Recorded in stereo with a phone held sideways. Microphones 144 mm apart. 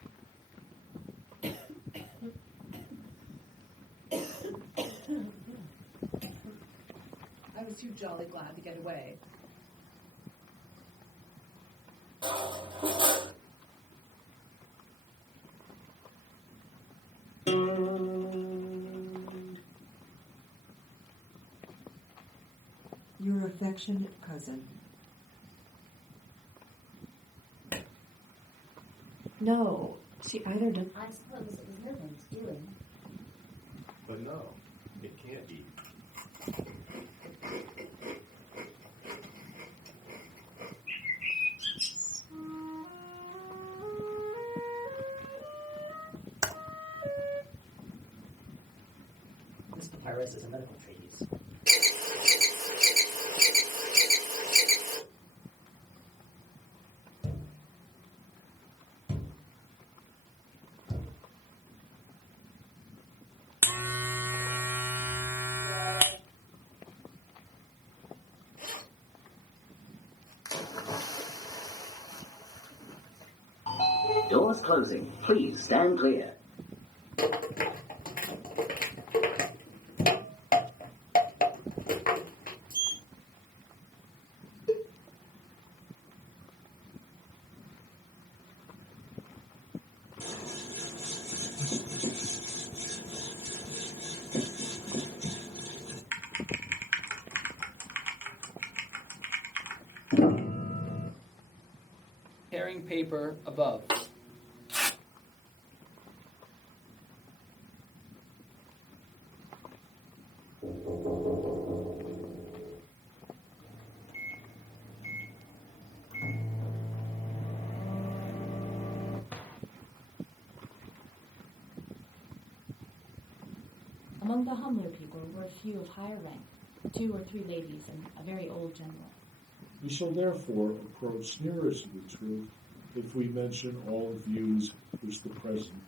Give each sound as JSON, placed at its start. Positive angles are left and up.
{"t": 1.4, "sound": "a cough", "side_deg": -55, "distance_m": 2.0}
{"t": 7.5, "sound": "a woman speaking", "side_deg": -70, "distance_m": 1.5}
{"t": 12.2, "sound": "cutlery clinking", "side_deg": -35, "distance_m": 0.7}
{"t": 17.5, "sound": "a guitar", "side_deg": 50, "distance_m": 0.7}
{"t": 23.2, "sound": "a woman speaking", "side_deg": 40, "distance_m": 1.1}
{"t": 27.7, "sound": "a clap", "side_deg": 10, "distance_m": 1.1}
{"t": 29.4, "sound": "a woman speaking", "side_deg": -55, "distance_m": 0.8}
{"t": 30.9, "sound": "a woman speaking", "side_deg": -50, "distance_m": 2.0}
{"t": 34.1, "sound": "a man speaking", "side_deg": -65, "distance_m": 2.5}
{"t": 35.8, "sound": "chewing", "side_deg": -80, "distance_m": 2.0}
{"t": 40.9, "sound": "a bird", "side_deg": -65, "distance_m": 1.9}
{"t": 42.3, "sound": "a flute", "side_deg": -40, "distance_m": 0.7}
{"t": 46.4, "sound": "typing on a keyboard", "side_deg": -25, "distance_m": 0.5}
{"t": 49.8, "sound": "a man speaking", "side_deg": -70, "distance_m": 2.5}
{"t": 51.7, "sound": "an alarm", "side_deg": -85, "distance_m": 2.5}
{"t": 57.2, "sound": "a thud", "side_deg": -40, "distance_m": 2.0}
{"t": 63.6, "sound": "a buzzer", "side_deg": -15, "distance_m": 0.7}
{"t": 68.6, "sound": "keys jangling", "side_deg": 70, "distance_m": 1.0}
{"t": 70.5, "sound": "a splash", "side_deg": 25, "distance_m": 0.8}
{"t": 73.7, "sound": "a sliding door", "side_deg": 50, "distance_m": 0.6}
{"t": 77.2, "sound": "a rattle", "side_deg": 75, "distance_m": 0.7}
{"t": 82.7, "sound": "a sliding door", "side_deg": -80, "distance_m": 1.4}
{"t": 84.7, "sound": "a cowbell", "side_deg": 30, "distance_m": 0.8}
{"t": 90.2, "sound": "scissors", "side_deg": 45, "distance_m": 1.6}
{"t": 96.1, "sound": "typing on a keyboard", "side_deg": -15, "distance_m": 1.0}
{"t": 100.1, "sound": "a piano", "side_deg": 75, "distance_m": 0.7}
{"t": 102.5, "sound": "tearing paper", "side_deg": 0, "distance_m": 0.6}
{"t": 103.9, "sound": "a snare drum", "side_deg": -35, "distance_m": 1.3}
{"t": 110.6, "sound": "knocking", "side_deg": -55, "distance_m": 2.0}
{"t": 113.6, "sound": "a microwave", "side_deg": 45, "distance_m": 0.9}
{"t": 119.3, "sound": "a gunshot", "side_deg": 10, "distance_m": 0.8}
{"t": 124.2, "sound": "a woman speaking", "side_deg": 40, "distance_m": 1.0}
{"t": 129.8, "sound": "a man speaking", "side_deg": -45, "distance_m": 1.1}